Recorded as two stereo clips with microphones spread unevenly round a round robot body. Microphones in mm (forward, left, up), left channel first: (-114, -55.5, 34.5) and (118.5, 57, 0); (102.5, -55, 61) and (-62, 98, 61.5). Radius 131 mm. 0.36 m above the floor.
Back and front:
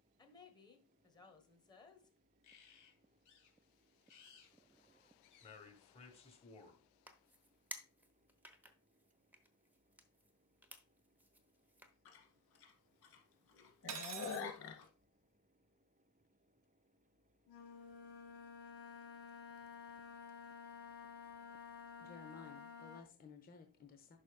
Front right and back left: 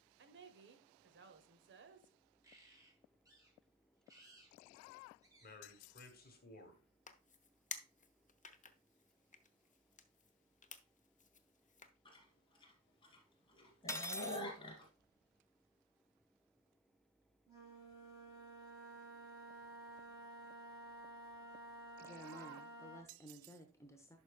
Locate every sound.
0.2 s a woman speaking: 130° left, 1.7 m
2.4 s a bird: 150° right, 2.5 m
5.4 s a man speaking: 85° right, 2 m
7.1 s a crack: 40° right, 1.0 m
12.1 s chewing: 115° right, 1.8 m
13.9 s cutlery clinking: 35° left, 1.3 m
17.5 s a flute: 145° right, 3.5 m
22.0 s a woman speaking: 110° right, 0.9 m